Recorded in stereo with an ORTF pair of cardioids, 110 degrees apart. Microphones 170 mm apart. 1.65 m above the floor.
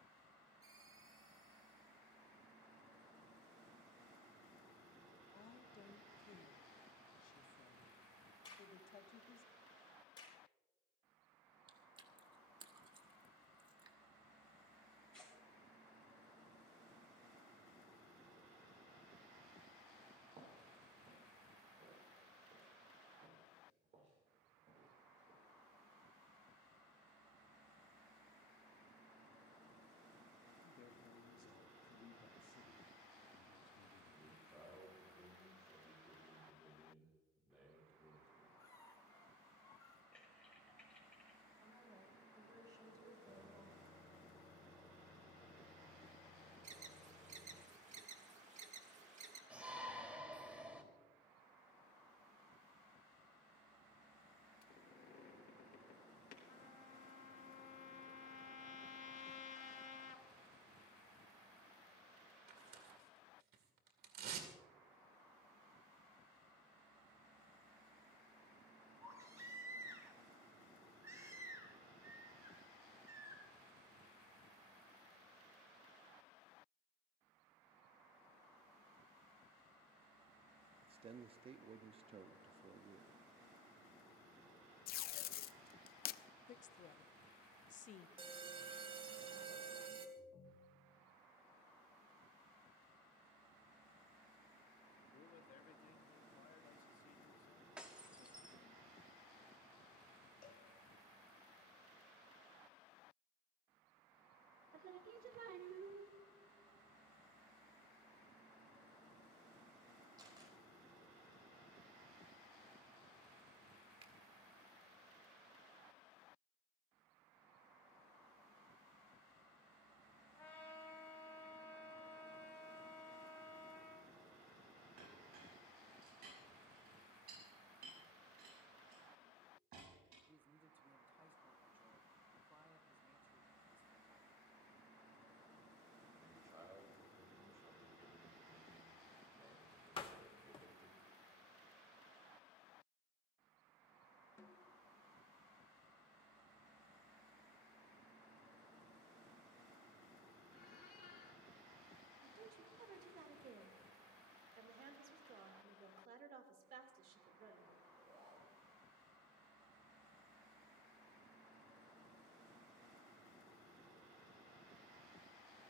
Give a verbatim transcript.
I don't care, she said, with a touch of his Then the state warden's turn to fall in. Fixed thread. C. With everything required, I succeeded. He is needed to be enticed by control. The cry of his nature is for life. And the child of whom shall be given dominion, and given Don't you ever do that again. And the hand was withdrawn, and the girl clattered off as fast as she could run.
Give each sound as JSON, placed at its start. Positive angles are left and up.
{"t": 0.6, "sound": "a ringtone", "azimuth_deg": -20, "distance_m": 8.5}
{"t": 5.3, "sound": "a woman speaking", "azimuth_deg": 60, "distance_m": 1.8}
{"t": 8.4, "sound": "a crack", "azimuth_deg": 30, "distance_m": 5.0}
{"t": 11.7, "sound": "chewing", "azimuth_deg": -30, "distance_m": 1.5}
{"t": 15.1, "sound": "tearing paper", "azimuth_deg": 5, "distance_m": 7.0}
{"t": 20.4, "sound": "footsteps", "azimuth_deg": -50, "distance_m": 6.0}
{"t": 30.6, "sound": "a man speaking", "azimuth_deg": 65, "distance_m": 1.1}
{"t": 34.1, "sound": "a man speaking", "azimuth_deg": -5, "distance_m": 9.5}
{"t": 38.6, "sound": "a squeak", "azimuth_deg": 20, "distance_m": 1.8}
{"t": 40.1, "sound": "typing on a keyboard", "azimuth_deg": 5, "distance_m": 5.0}
{"t": 41.6, "sound": "a woman speaking", "azimuth_deg": -20, "distance_m": 6.0}
{"t": 43.3, "sound": "a microwave", "azimuth_deg": 30, "distance_m": 4.0}
{"t": 46.6, "sound": "an alarm", "azimuth_deg": -45, "distance_m": 1.4}
{"t": 49.5, "sound": "a shout", "azimuth_deg": -5, "distance_m": 3.5}
{"t": 54.6, "sound": "a squeak", "azimuth_deg": 65, "distance_m": 3.5}
{"t": 56.5, "sound": "a trumpet", "azimuth_deg": 50, "distance_m": 1.6}
{"t": 62.5, "sound": "tearing paper", "azimuth_deg": -65, "distance_m": 2.0}
{"t": 69.0, "sound": "a baby crying", "azimuth_deg": -15, "distance_m": 5.0}
{"t": 80.8, "sound": "a man speaking", "azimuth_deg": -35, "distance_m": 0.7}
{"t": 84.9, "sound": "tape being pulled", "azimuth_deg": 65, "distance_m": 0.5}
{"t": 86.5, "sound": "a woman speaking", "azimuth_deg": 50, "distance_m": 0.7}
{"t": 88.2, "sound": "an alarm", "azimuth_deg": -35, "distance_m": 2.5}
{"t": 90.2, "sound": "a ringtone", "azimuth_deg": 25, "distance_m": 2.5}
{"t": 95.1, "sound": "a man speaking", "azimuth_deg": 50, "distance_m": 0.8}
{"t": 97.8, "sound": "breaking glass", "azimuth_deg": -5, "distance_m": 2.5}
{"t": 100.4, "sound": "a cowbell", "azimuth_deg": 55, "distance_m": 1.5}
{"t": 104.7, "sound": "singing", "azimuth_deg": -60, "distance_m": 0.8}
{"t": 110.2, "sound": "a camera shutter", "azimuth_deg": -25, "distance_m": 5.5}
{"t": 114.0, "sound": "a finger snap", "azimuth_deg": -35, "distance_m": 2.0}
{"t": 120.3, "sound": "a trumpet", "azimuth_deg": 10, "distance_m": 5.5}
{"t": 125.0, "sound": "a clink", "azimuth_deg": -70, "distance_m": 8.0}
{"t": 130.3, "sound": "a man speaking", "azimuth_deg": -10, "distance_m": 1.4}
{"t": 136.2, "sound": "a man speaking", "azimuth_deg": -20, "distance_m": 3.0}
{"t": 140.0, "sound": "a door slam", "azimuth_deg": 30, "distance_m": 1.5}
{"t": 144.4, "sound": "a snare drum", "azimuth_deg": 15, "distance_m": 0.7}
{"t": 150.5, "sound": "a squeak", "azimuth_deg": 60, "distance_m": 3.0}
{"t": 152.2, "sound": "a woman speaking", "azimuth_deg": -60, "distance_m": 2.5}
{"t": 157.9, "sound": "a zipper", "azimuth_deg": -35, "distance_m": 6.0}